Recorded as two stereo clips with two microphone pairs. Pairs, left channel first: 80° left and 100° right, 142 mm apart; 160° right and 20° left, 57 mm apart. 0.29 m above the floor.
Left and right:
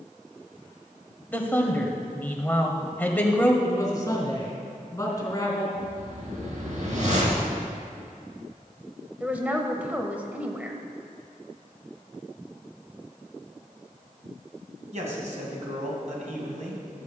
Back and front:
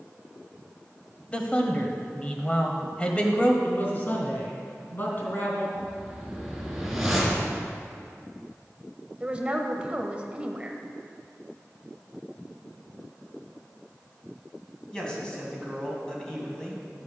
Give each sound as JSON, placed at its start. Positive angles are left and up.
{"t": 1.3, "sound": "a man speaking", "azimuth_deg": 145, "distance_m": 1.3}
{"t": 3.6, "sound": "a man speaking", "azimuth_deg": 145, "distance_m": 3.0}
{"t": 5.8, "sound": "a whoosh", "azimuth_deg": -70, "distance_m": 2.5}
{"t": 9.2, "sound": "a woman speaking", "azimuth_deg": -30, "distance_m": 1.0}
{"t": 14.9, "sound": "a man speaking", "azimuth_deg": -90, "distance_m": 2.5}